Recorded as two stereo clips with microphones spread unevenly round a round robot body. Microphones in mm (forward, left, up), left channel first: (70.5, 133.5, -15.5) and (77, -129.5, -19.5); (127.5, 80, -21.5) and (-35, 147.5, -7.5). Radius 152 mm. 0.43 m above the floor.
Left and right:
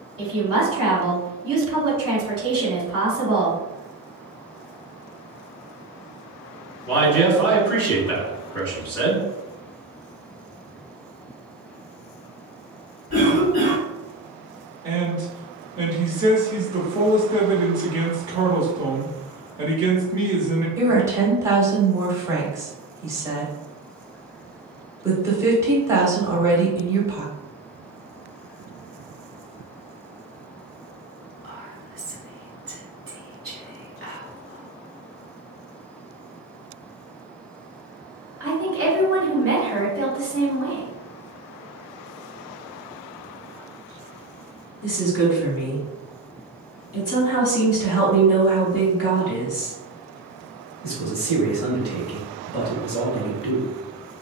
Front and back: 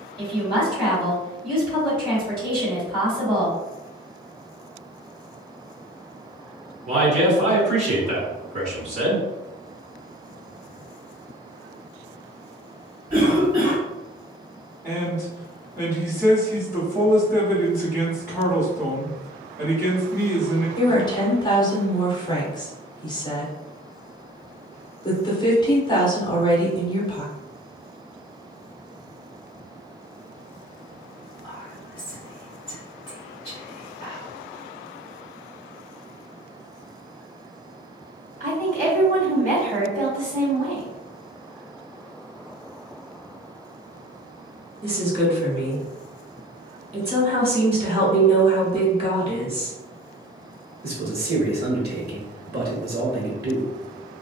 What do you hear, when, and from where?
0.2 s a woman speaking: 175° right, 1.8 m
6.9 s a man speaking: 165° left, 1.1 m
13.1 s a cough: 125° left, 1.7 m
14.8 s a man speaking: 125° right, 1.0 m
20.8 s a woman speaking: 25° right, 0.8 m
31.4 s whispering: 90° right, 1.6 m
38.4 s a woman speaking: 165° right, 1.3 m
44.8 s a woman speaking: 110° left, 1.6 m
50.8 s a man speaking: 140° left, 1.4 m